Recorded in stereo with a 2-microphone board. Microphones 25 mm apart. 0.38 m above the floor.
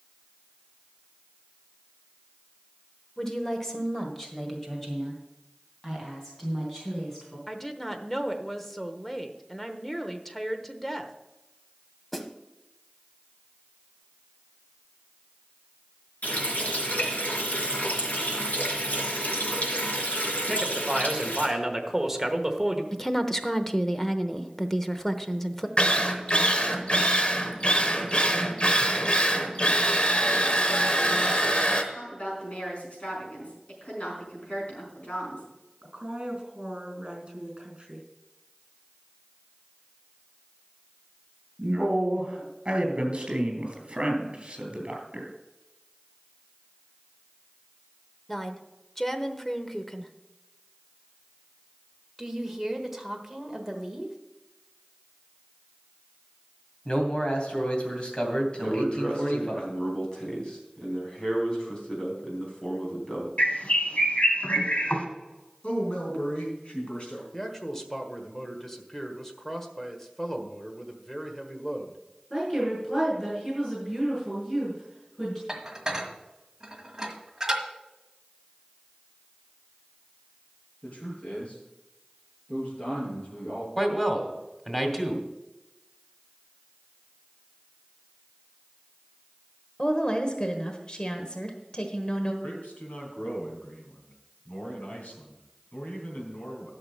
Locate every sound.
3.2 s a woman speaking: 20° left (ahead or behind), 1.1 m; by 7.4 s 5° left (ahead or behind), 4 m
7.5 s a woman speaking: 10° left (ahead or behind), 0.9 m
12.1 s a snare drum: 5° left (ahead or behind), 0.9 m
16.2 s a running tap: 80° left, 4 m
20.5 s a man speaking: 15° right (ahead or behind), 1.1 m
22.9 s a woman speaking: 15° left (ahead or behind), 0.8 m
25.8 s a drill: 45° left (ahead or behind), 1.1 m
31.9 s a woman speaking: 50° left (ahead or behind), 5 m
35.8 s a woman speaking: 35° right (ahead or behind), 4.5 m
41.6 s a man speaking: 45° right (ahead or behind), 3 m
48.3 s a woman speaking: 15° left (ahead or behind), 0.9 m
52.2 s a woman speaking: centre (ahead or behind), 1.7 m
56.9 s a man speaking: 40° left (ahead or behind), 3 m
58.5 s a man speaking: 30° left (ahead or behind), 4 m
63.4 s a bird: 65° left (ahead or behind), 1.4 m
65.6 s a man speaking: 40° left (ahead or behind), 4.5 m
67.3 s a man speaking: 15° left (ahead or behind), 1.4 m
72.3 s a woman speaking: 20° left (ahead or behind), 5.5 m
75.5 s dishes clattering: 20° right (ahead or behind), 1.6 m
80.8 s a man speaking: 45° left (ahead or behind), 4.5 m
83.8 s a man speaking: 15° left (ahead or behind), 2 m
89.8 s a woman speaking: 40° left (ahead or behind), 1.3 m
92.4 s a man speaking: 70° left (ahead or behind), 3.5 m